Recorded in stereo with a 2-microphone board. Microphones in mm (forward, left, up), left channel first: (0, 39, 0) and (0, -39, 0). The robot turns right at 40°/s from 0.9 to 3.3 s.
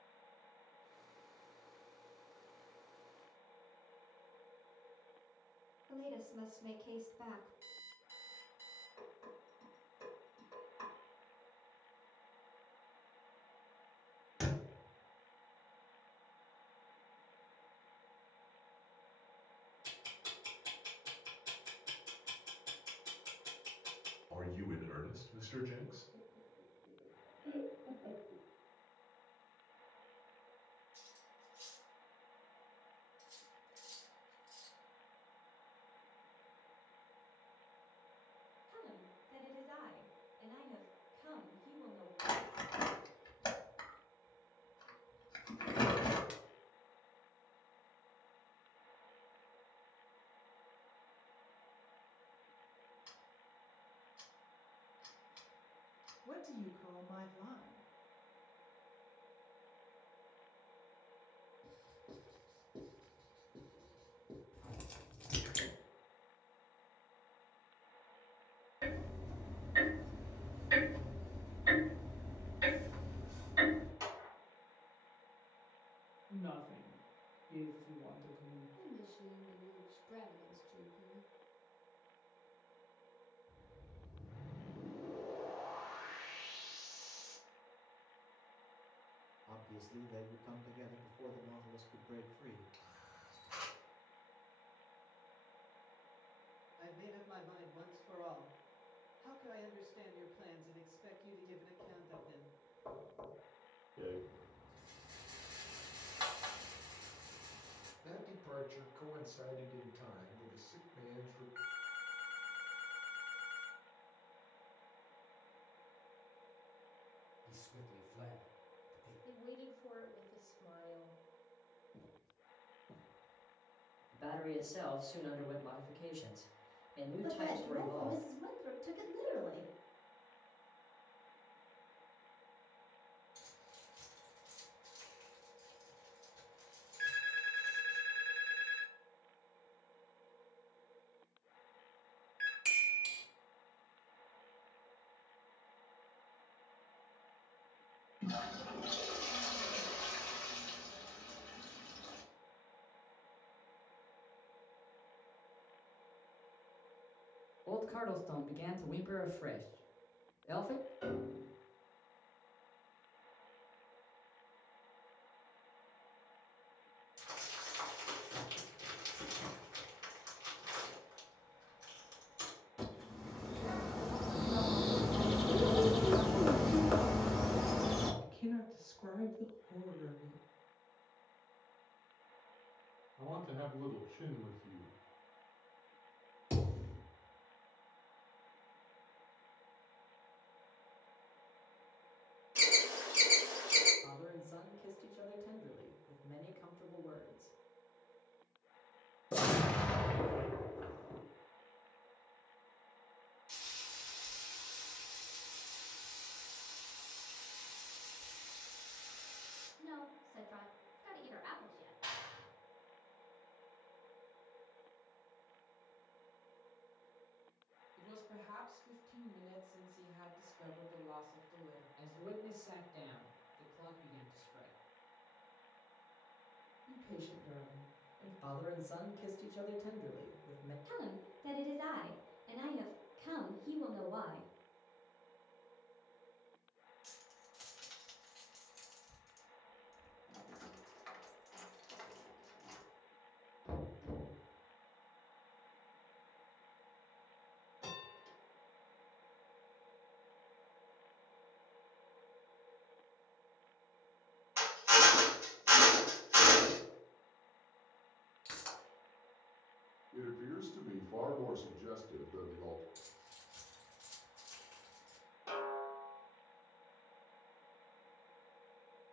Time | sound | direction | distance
5.9 | a woman speaking | 65° right (ahead or behind) | 0.9 m
7.6 | an alarm clock | 35° right (ahead or behind) | 1.0 m
9.0 | dishes clattering | 40° right (ahead or behind) | 1.8 m
14.4 | a thud | 5° right (ahead or behind) | 1.1 m
19.8 | ticking | 50° right (ahead or behind) | 1.7 m
24.3 | a man speaking | 45° right (ahead or behind) | 1.8 m
26.1 | laughter | 70° right (ahead or behind) | 0.8 m
30.9 | cutlery clinking | 25° right (ahead or behind) | 0.8 m
33.2 | cutlery clinking | 45° right (ahead or behind) | 1.7 m
38.7 | a woman speaking | 45° right (ahead or behind) | 1.6 m
42.2 | crumpling | 65° left (ahead or behind) | 0.6 m
46.3 | a ringtone | 15° right (ahead or behind) | 0.6 m
53.1 | scissors | 20° right (ahead or behind) | 1.4 m
56.2 | a woman speaking | 40° left (ahead or behind) | 0.8 m
61.6 | writing | 75° right (ahead or behind) | 0.8 m
64.5 | a crack | 20° left (ahead or behind) | 0.6 m
68.8 | ticking | 50° right (ahead or behind) | 1.0 m
74.0 | a clap | 50° right (ahead or behind) | 1.1 m
76.3 | a woman speaking | 50° right (ahead or behind) | 1.5 m
78.7 | a woman speaking | 15° left (ahead or behind) | 1.0 m
83.5 | a whoosh | centre (ahead or behind) | 1.1 m
89.5 | a man speaking | 50° right (ahead or behind) | 1.0 m
92.7 | a camera shutter | 10° right (ahead or behind) | 1.3 m
96.8 | a man speaking | 75° right (ahead or behind) | 0.9 m
101.8 | knocking | 15° right (ahead or behind) | 1.1 m
104.0 | a rattle | 70° right (ahead or behind) | 0.7 m
108.0 | a man speaking | 20° right (ahead or behind) | 1.4 m
111.5 | a phone ringing | 25° right (ahead or behind) | 0.7 m
117.5 | a man speaking | 35° right (ahead or behind) | 1.8 m
119.2 | a woman speaking | 50° left (ahead or behind) | 0.6 m
121.9 | footsteps | 10° left (ahead or behind) | 1.8 m
124.1 | a man speaking | centre (ahead or behind) | 1.0 m
127.2 | a woman speaking | 50° right (ahead or behind) | 1.7 m
133.3 | keys jangling | 50° right (ahead or behind) | 1.5 m
137.0 | a phone ringing | 20° left (ahead or behind) | 0.7 m
142.7 | a chime | 10° right (ahead or behind) | 1.1 m
148.2 | a toilet flushing | 25° left (ahead or behind) | 0.8 m
157.7 | a man speaking | 30° left (ahead or behind) | 0.6 m
161.0 | a piano | centre (ahead or behind) | 1.6 m
167.2 | crumpling | 60° right (ahead or behind) | 1.4 m
172.8 | a bird | centre (ahead or behind) | 0.8 m
178.2 | a woman speaking | 5° left (ahead or behind) | 1.0 m
183.2 | a man speaking | 80° right | 0.7 m
186.5 | a thud | 25° right (ahead or behind) | 1.5 m
192.6 | an alarm | 25° right (ahead or behind) | 1.4 m
194.0 | a man speaking | 25° left (ahead or behind) | 0.9 m
199.3 | an explosion | 15° left (ahead or behind) | 0.6 m
203.5 | frying | 10° left (ahead or behind) | 1.0 m
209.8 | a woman speaking | 35° right (ahead or behind) | 1.0 m
212.0 | a clap | 70° right (ahead or behind) | 1.0 m
218.0 | a woman speaking | 70° right (ahead or behind) | 1.1 m
222.0 | a man speaking | 60° right (ahead or behind) | 1.1 m
226.9 | a woman speaking | 35° right (ahead or behind) | 1.8 m
228.4 | a man speaking | 40° left (ahead or behind) | 0.7 m
230.8 | a woman speaking | 50° right (ahead or behind) | 0.9 m
237.0 | keys jangling | centre (ahead or behind) | 0.7 m
243.7 | knocking | 10° right (ahead or behind) | 0.9 m
247.8 | a bell | 45° right (ahead or behind) | 1.0 m
254.6 | a drill | 35° right (ahead or behind) | 0.6 m
258.4 | a pop | 15° left (ahead or behind) | 1.7 m
260.1 | a man speaking | 50° right (ahead or behind) | 0.8 m
262.9 | keys jangling | 35° right (ahead or behind) | 1.7 m
265.5 | a snare drum | 40° right (ahead or behind) | 1.6 m